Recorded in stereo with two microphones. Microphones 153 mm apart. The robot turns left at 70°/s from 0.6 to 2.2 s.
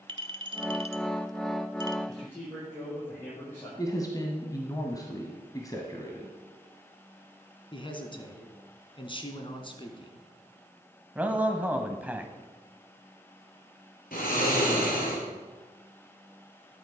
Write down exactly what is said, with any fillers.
Mister T Bird drove with a hamburger It sign. has been enormously exaggerated. He hesitated, and she went on speaking. Run along home and pack.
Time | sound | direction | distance
0.1 | a clink | 35° right (ahead or behind) | 0.8 m
2.0 | a man speaking | 30° left (ahead or behind) | 7 m
3.8 | a man speaking | 25° left (ahead or behind) | 1.3 m
7.7 | a man speaking | 35° left (ahead or behind) | 1.9 m
11.2 | a man speaking | 10° right (ahead or behind) | 1.2 m
14.1 | snoring | 75° left (ahead or behind) | 4.5 m